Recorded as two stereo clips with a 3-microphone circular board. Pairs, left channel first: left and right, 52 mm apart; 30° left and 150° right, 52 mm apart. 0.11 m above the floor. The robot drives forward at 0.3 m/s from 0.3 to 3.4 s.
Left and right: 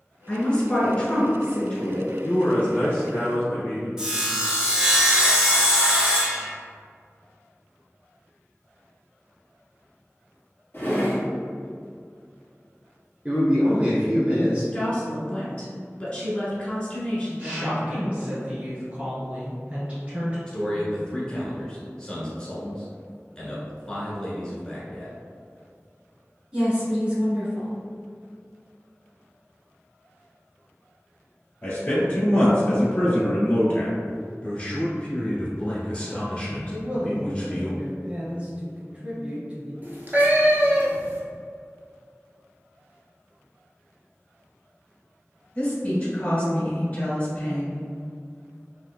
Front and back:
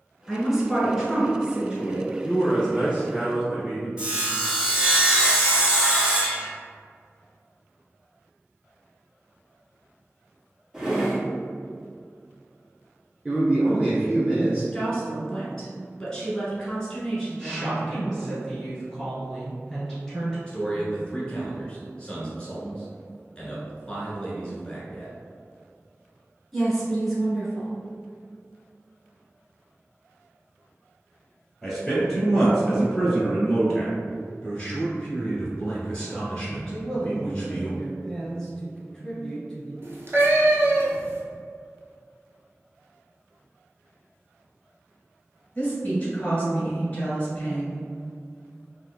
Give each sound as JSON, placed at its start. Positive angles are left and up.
{"t": 0.3, "sound": "a woman speaking", "azimuth_deg": 120, "distance_m": 1.1}
{"t": 2.2, "sound": "a man speaking", "azimuth_deg": 115, "distance_m": 1.3}
{"t": 4.0, "sound": "sawing", "azimuth_deg": -135, "distance_m": 0.9}
{"t": 10.7, "sound": "a drawer", "azimuth_deg": 135, "distance_m": 1.2}
{"t": 13.2, "sound": "a man speaking", "azimuth_deg": -115, "distance_m": 1.1}
{"t": 14.7, "sound": "a woman speaking", "azimuth_deg": 90, "distance_m": 1.3}
{"t": 17.4, "sound": "a woman speaking", "azimuth_deg": -60, "distance_m": 1.2}
{"t": 20.5, "sound": "a man speaking", "azimuth_deg": 55, "distance_m": 1.1}
{"t": 26.5, "sound": "a woman speaking", "azimuth_deg": -60, "distance_m": 1.7}
{"t": 31.6, "sound": "a man speaking", "azimuth_deg": 115, "distance_m": 1.6}
{"t": 34.4, "sound": "a man speaking", "azimuth_deg": 80, "distance_m": 1.5}
{"t": 36.7, "sound": "a man speaking", "azimuth_deg": -55, "distance_m": 1.2}
{"t": 39.8, "sound": "a cat meowing", "azimuth_deg": -130, "distance_m": 0.8}
{"t": 45.5, "sound": "a woman speaking", "azimuth_deg": 70, "distance_m": 1.7}